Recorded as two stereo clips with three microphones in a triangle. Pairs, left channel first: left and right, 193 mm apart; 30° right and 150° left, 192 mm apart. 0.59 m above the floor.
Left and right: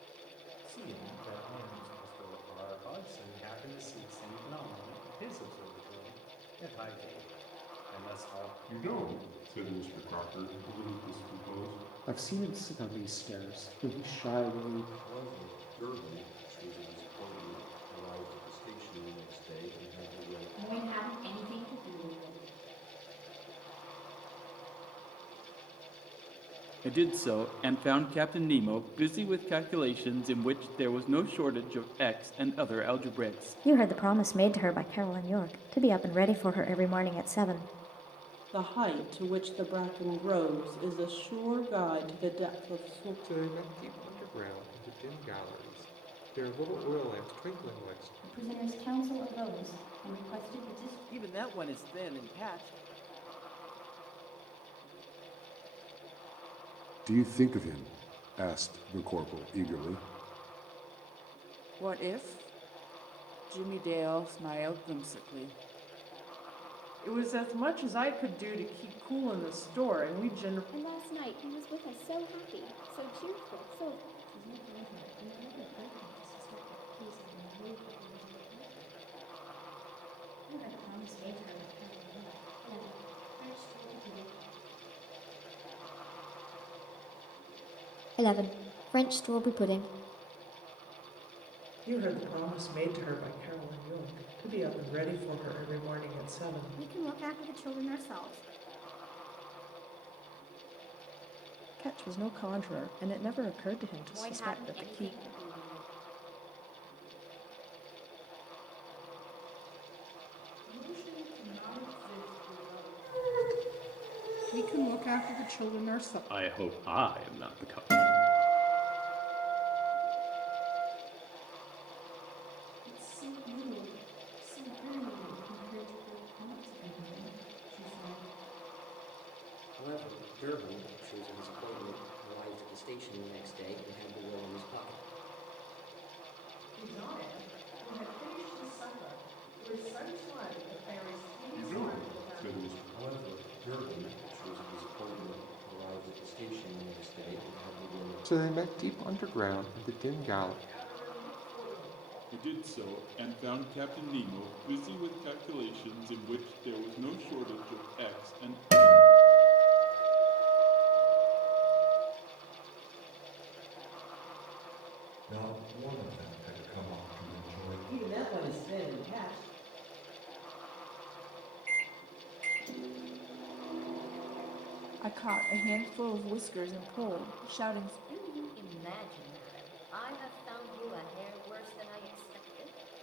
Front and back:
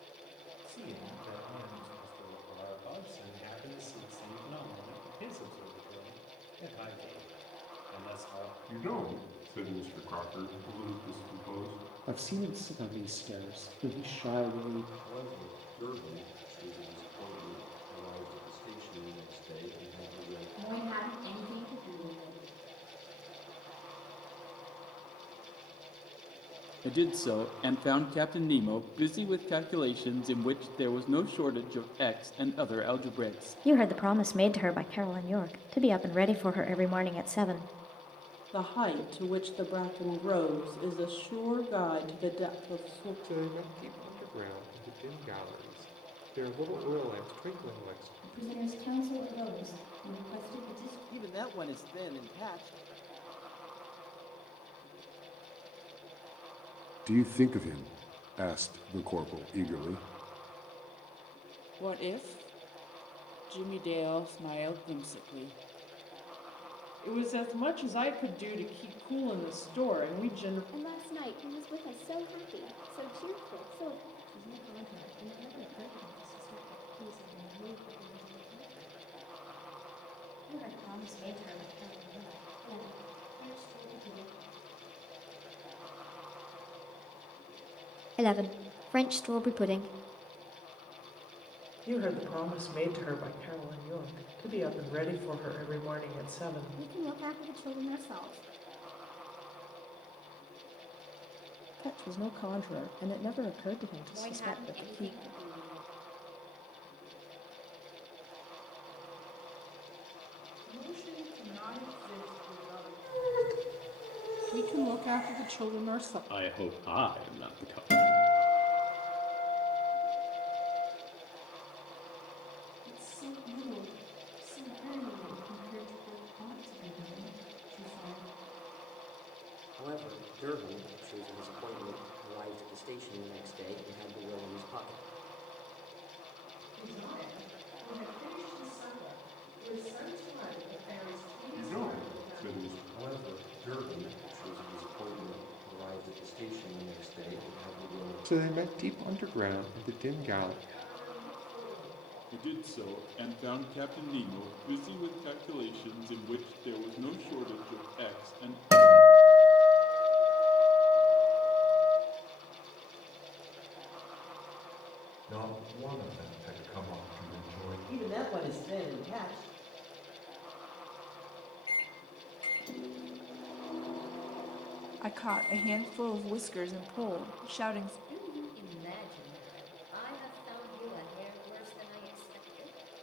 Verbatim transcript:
Sì, anche a me hanno esposto a Carlson cabins exceed not only his observatory, but Highgate, and thus all. You don't, said Mister Crocker, a little discomposed. I've seen him sit on these stairs, really shyly. Thirdly, she was disappointed when I was at the station the next day and had her read. No one had anything to do with it. I did so, and found Captain Nemo busy with calculations in which there was no shortage of X and other algebraics. You heard the promise made to her by Caroline York, to be up and ready for her every morning at seven. The height to which the bracken grows is a sure guide to the depth of smoke. To enough deep underground into dim galleries, there are little oil lamps twinkling like stars. The prisoner's counsel arose and requested the district. Even that one is thin and patched. Do you think of him? Asked the corporal eagerly. What if? Jimmy Dale smiled whimsically. It was as much as I could do to keep cool in the store, and we generally... And last night he was with us so happy, so cheerful, so... Eleven. French strawberry pudding. You heard the promise made to her by Caroline York, to be up and ready for her every morning at seven. We can look after the children ourselves. Ketch was no conjurer, and it never occurred to him to Boy suspect that the key... We can look after the children ourselves. I hope I am not the couple. It's so little, so very little compared to what ought to be done, she thought. However, Durban chose his appointment, arrived at the station the next day, and had the will in his pocket. His Honor, who had finished his supper, was satisfied with the fairy's key. You know, said Mister However, Durban chose his appointment, arrived at the station the next day, and had the will. So they met deep underground in the dim gallery. I did so, and found Captain Nemo busy with calculations in which there was no shortage of X and... Not one of them had come up to enjoy. Even that one is thin and patched. I caught a handful of whiskers and pulled, shouting, "Imagine that! I have found you a hair worse than I expected."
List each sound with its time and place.
0.7 s a man speaking: 155° left, 3 m; by 1.9 s 125° left, 3 m
2.0 s a man speaking: 20° left, 3 m
8.7 s a man speaking: 50° left, 4 m
12.1 s a man speaking: 145° left, 0.9 m
15.0 s a man speaking: 30° left, 3.5 m
20.6 s a woman speaking: 140° right, 9 m
26.8 s a man speaking: 25° right, 0.7 m
33.6 s a woman speaking: 45° left, 0.6 m
38.5 s a woman speaking: 65° right, 1.3 m
43.2 s a man speaking: 115° left, 1.4 m
48.2 s a woman speaking: 5° left, 3.5 m
51.1 s a man speaking: 20° left, 0.8 m
57.1 s a man speaking: 145° right, 0.6 m
61.8 s a woman speaking: 25° right, 0.6 m
67.0 s a woman speaking: 20° right, 1.3 m
70.7 s a woman speaking: 30° left, 1.2 m
74.1 s a woman speaking: 125° right, 7.5 m
80.5 s a woman speaking: 125° right, 4.5 m
82.6 s a woman speaking: 75° right, 6.5 m
88.2 s a woman speaking: 70° left, 0.7 m
91.9 s a woman speaking: 115° right, 2.5 m
96.8 s a woman speaking: straight behind, 1.2 m
101.8 s a woman speaking: 5° right, 0.6 m
104.1 s a woman speaking: 170° right, 1.2 m
110.7 s a woman speaking: 125° right, 3.5 m
113.0 s laughter: 65° right, 3.5 m
114.5 s a woman speaking: 100° left, 0.9 m
116.3 s a man speaking: 10° right, 0.8 m
117.9 s a guitar: 20° left, 2.5 m
122.8 s a woman speaking: 120° right, 5 m
129.8 s a man speaking: 80° left, 1.9 m
136.8 s a man speaking: 170° left, 4 m
141.6 s a man speaking: 70° left, 5 m
142.9 s a man speaking: 140° right, 4.5 m
148.2 s a man speaking: 150° left, 0.9 m
150.7 s a man speaking: 170° left, 4 m
152.3 s a man speaking: 65° right, 1.4 m
158.7 s a guitar: 135° right, 1.6 m
165.3 s a man speaking: 115° right, 7.5 m
167.9 s a man speaking: 120° right, 3.5 m
171.7 s a microwave: 80° right, 0.6 m
175.0 s a woman speaking: 120° right, 0.7 m
178.1 s a woman speaking: 5° left, 2.5 m